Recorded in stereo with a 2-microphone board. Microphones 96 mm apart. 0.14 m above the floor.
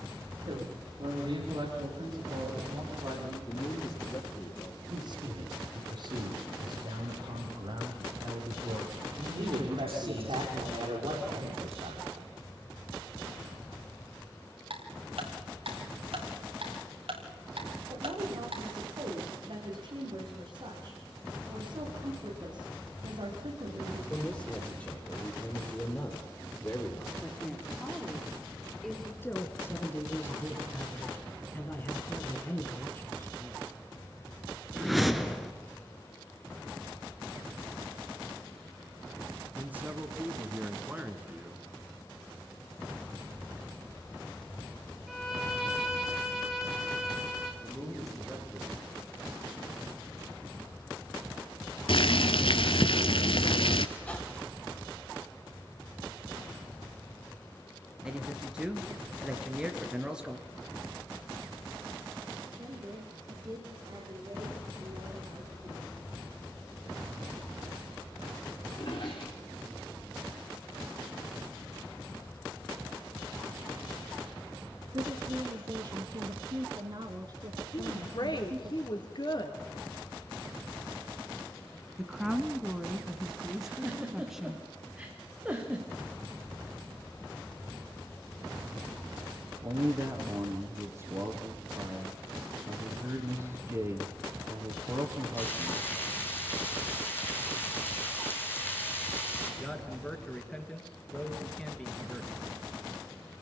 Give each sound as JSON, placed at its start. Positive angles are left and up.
{"t": 0.5, "sound": "a man speaking", "side_deg": -55, "distance_m": 10.0}
{"t": 3.5, "sound": "a man speaking", "side_deg": 35, "distance_m": 4.0}
{"t": 4.9, "sound": "a man speaking", "side_deg": -50, "distance_m": 7.0}
{"t": 9.4, "sound": "a man speaking", "side_deg": -80, "distance_m": 6.0}
{"t": 14.7, "sound": "ticking", "side_deg": -80, "distance_m": 4.5}
{"t": 17.9, "sound": "a woman speaking", "side_deg": -55, "distance_m": 8.5}
{"t": 24.1, "sound": "a man speaking", "side_deg": 20, "distance_m": 3.5}
{"t": 27.2, "sound": "a woman speaking", "side_deg": 5, "distance_m": 3.0}
{"t": 29.2, "sound": "a man speaking", "side_deg": 20, "distance_m": 2.0}
{"t": 34.8, "sound": "a whoosh", "side_deg": 0, "distance_m": 1.6}
{"t": 39.6, "sound": "a man speaking", "side_deg": -15, "distance_m": 1.8}
{"t": 45.1, "sound": "a violin", "side_deg": -5, "distance_m": 3.0}
{"t": 47.6, "sound": "a man speaking", "side_deg": 0, "distance_m": 7.5}
{"t": 51.9, "sound": "boiling", "side_deg": 65, "distance_m": 0.9}
{"t": 54.0, "sound": "a squeak", "side_deg": 15, "distance_m": 2.5}
{"t": 58.0, "sound": "a man speaking", "side_deg": -10, "distance_m": 2.5}
{"t": 62.6, "sound": "a woman speaking", "side_deg": -40, "distance_m": 4.0}
{"t": 68.7, "sound": "a drawer", "side_deg": 45, "distance_m": 6.0}
{"t": 74.9, "sound": "a woman speaking", "side_deg": -45, "distance_m": 1.6}
{"t": 77.7, "sound": "a woman speaking", "side_deg": 50, "distance_m": 3.0}
{"t": 82.0, "sound": "a woman speaking", "side_deg": -5, "distance_m": 1.2}
{"t": 83.6, "sound": "a giggle", "side_deg": -15, "distance_m": 4.0}
{"t": 89.6, "sound": "a man speaking", "side_deg": -30, "distance_m": 2.0}
{"t": 95.4, "sound": "frying", "side_deg": 20, "distance_m": 4.5}
{"t": 99.6, "sound": "a man speaking", "side_deg": 10, "distance_m": 3.0}